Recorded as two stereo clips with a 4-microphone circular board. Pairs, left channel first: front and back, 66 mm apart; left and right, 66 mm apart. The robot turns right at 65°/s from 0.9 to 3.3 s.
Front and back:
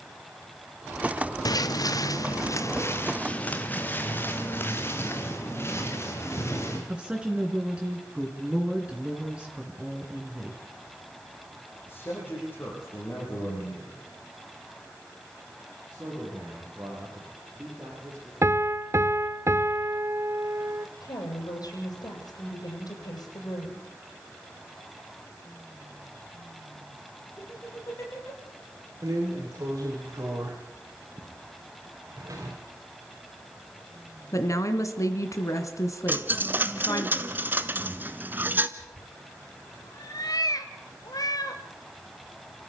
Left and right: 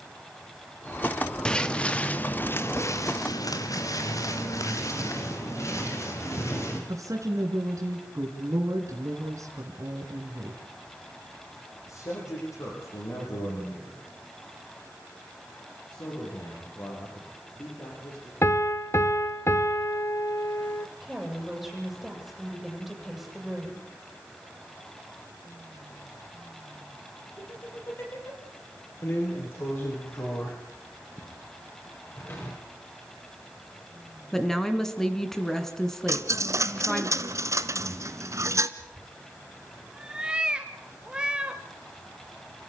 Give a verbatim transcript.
But such an ability could lower deliveries from air and road. Skeleton turrets will now go unlimited. Server demand fly optical. Feedback restricted. Carol rose from his desk and began to pace the room. Opening and closing the door. But now I must leave you to rest and sleep. Fine.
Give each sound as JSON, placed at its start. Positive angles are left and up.
{"t": 1.4, "sound": "footsteps", "azimuth_deg": 15, "distance_m": 1.5}
{"t": 6.9, "sound": "a woman speaking", "azimuth_deg": -110, "distance_m": 3.0}
{"t": 11.9, "sound": "a man speaking", "azimuth_deg": 60, "distance_m": 9.5}
{"t": 15.9, "sound": "a man speaking", "azimuth_deg": 125, "distance_m": 8.5}
{"t": 18.4, "sound": "a piano", "azimuth_deg": 135, "distance_m": 1.0}
{"t": 21.0, "sound": "a woman speaking", "azimuth_deg": 0, "distance_m": 8.5}
{"t": 27.4, "sound": "laughter", "azimuth_deg": 40, "distance_m": 6.5}
{"t": 29.0, "sound": "a drawer", "azimuth_deg": 145, "distance_m": 6.5}
{"t": 34.3, "sound": "a woman speaking", "azimuth_deg": 5, "distance_m": 2.0}
{"t": 36.1, "sound": "a dropped coin", "azimuth_deg": -125, "distance_m": 1.2}
{"t": 38.8, "sound": "a cat meowing", "azimuth_deg": -15, "distance_m": 1.6}